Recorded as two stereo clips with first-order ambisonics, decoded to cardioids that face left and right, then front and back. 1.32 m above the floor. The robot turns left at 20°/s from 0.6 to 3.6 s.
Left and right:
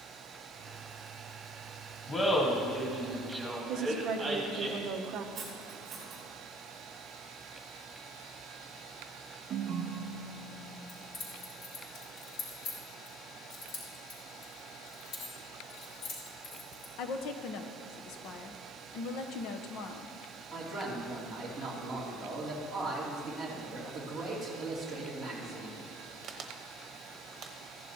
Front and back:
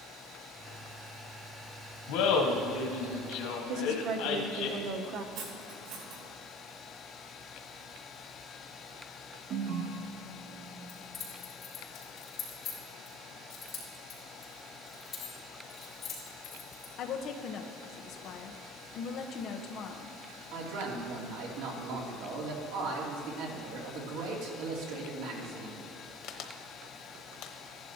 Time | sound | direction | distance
2.1 | laughter | 20° left | 1.4 m
3.7 | a woman speaking | 135° right | 1.0 m
5.3 | cutlery clinking | 155° right | 4 m
9.5 | a ringtone | 145° right | 0.7 m
10.9 | keys jangling | 60° left | 4 m
17.0 | a woman speaking | 50° left | 0.8 m
20.5 | a man speaking | straight behind | 2.5 m
26.2 | a crack | 30° right | 1.0 m